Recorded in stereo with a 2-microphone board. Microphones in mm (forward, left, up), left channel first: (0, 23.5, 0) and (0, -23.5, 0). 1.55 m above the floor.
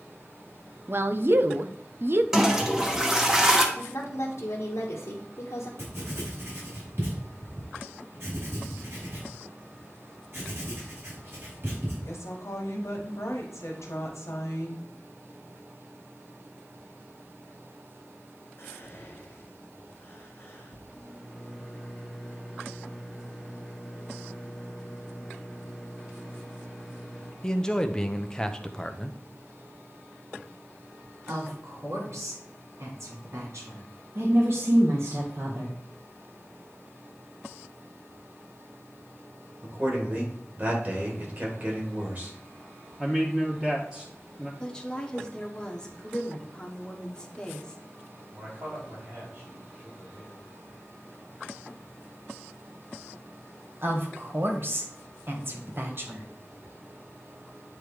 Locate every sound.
0.9 s a woman speaking: 50° right (ahead or behind), 0.5 m
2.3 s a toilet flushing: 10° right (ahead or behind), 1.0 m
3.8 s a woman speaking: 75° left (ahead or behind), 1.2 m
5.8 s writing: 55° right (ahead or behind), 3.5 m
12.1 s a woman speaking: 85° left, 1.5 m
18.6 s whispering: 65° left (ahead or behind), 0.8 m
20.9 s a microwave: 5° right (ahead or behind), 1.1 m
27.4 s a man speaking: 15° left (ahead or behind), 0.7 m
31.3 s a woman speaking: 80° right, 3 m
34.1 s a woman speaking: 65° right (ahead or behind), 1.4 m
39.6 s a man speaking: 35° right (ahead or behind), 2.5 m
43.0 s a man speaking: 15° right (ahead or behind), 1.0 m
44.6 s a woman speaking: 20° left (ahead or behind), 1.2 m
48.3 s a man speaking: 45° right (ahead or behind), 4.5 m
53.8 s a woman speaking: 50° right (ahead or behind), 1.4 m